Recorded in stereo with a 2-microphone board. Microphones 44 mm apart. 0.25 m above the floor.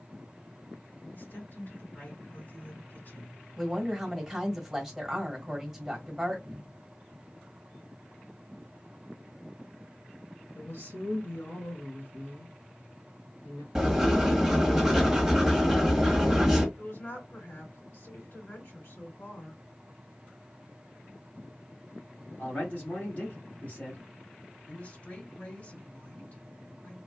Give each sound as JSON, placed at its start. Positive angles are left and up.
{"t": 1.1, "sound": "a woman speaking", "side_deg": 50, "distance_m": 2.5}
{"t": 3.6, "sound": "a woman speaking", "side_deg": -10, "distance_m": 1.4}
{"t": 10.6, "sound": "a woman speaking", "side_deg": 55, "distance_m": 2.0}
{"t": 13.8, "sound": "writing", "side_deg": -5, "distance_m": 1.3}
{"t": 16.8, "sound": "a woman speaking", "side_deg": 60, "distance_m": 2.5}
{"t": 22.4, "sound": "a man speaking", "side_deg": 40, "distance_m": 1.9}
{"t": 24.6, "sound": "a woman speaking", "side_deg": 35, "distance_m": 1.7}